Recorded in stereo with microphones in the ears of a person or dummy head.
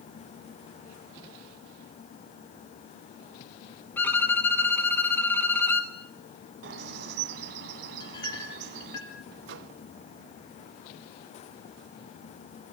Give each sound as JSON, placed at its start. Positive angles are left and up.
{"t": 4.0, "sound": "a violin", "side_deg": 15, "distance_m": 1.0}
{"t": 6.6, "sound": "a bird", "side_deg": -50, "distance_m": 2.0}
{"t": 8.0, "sound": "a clink", "side_deg": 30, "distance_m": 5.0}
{"t": 9.4, "sound": "a microwave", "side_deg": -65, "distance_m": 1.1}